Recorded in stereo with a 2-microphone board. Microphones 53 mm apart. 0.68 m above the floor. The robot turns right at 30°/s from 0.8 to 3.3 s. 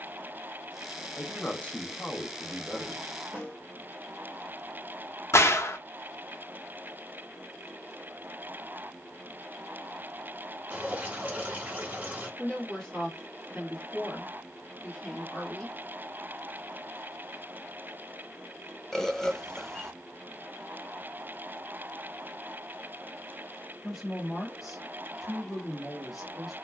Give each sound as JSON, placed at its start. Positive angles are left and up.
{"t": 1.2, "sound": "a man speaking", "azimuth_deg": 125, "distance_m": 0.6}
{"t": 3.3, "sound": "a snare drum", "side_deg": 30, "distance_m": 1.4}
{"t": 5.3, "sound": "a gunshot", "side_deg": 60, "distance_m": 0.6}
{"t": 10.7, "sound": "dripping", "side_deg": -30, "distance_m": 1.3}
{"t": 12.4, "sound": "a woman speaking", "side_deg": 15, "distance_m": 1.3}
{"t": 18.9, "sound": "a bird", "side_deg": 10, "distance_m": 0.5}
{"t": 23.8, "sound": "a woman speaking", "side_deg": -5, "distance_m": 0.9}